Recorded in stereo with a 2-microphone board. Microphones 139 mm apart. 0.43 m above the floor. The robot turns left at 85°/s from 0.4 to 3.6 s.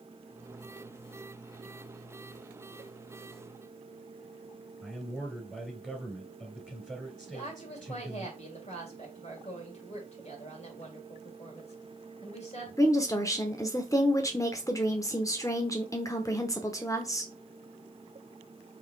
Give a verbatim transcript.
I am ordered by the government of the Confederate States. The doctor was quite happy in the prospect of our going to work together on that wonderful performance. And we said, dream distortion is the thing which makes the dream seem strange and incomprehensible to us.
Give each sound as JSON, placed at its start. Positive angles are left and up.
{"t": 4.8, "sound": "a man speaking", "side_deg": 0, "distance_m": 2.5}
{"t": 7.3, "sound": "a woman speaking", "side_deg": 50, "distance_m": 2.5}
{"t": 12.8, "sound": "a woman speaking", "side_deg": 25, "distance_m": 0.7}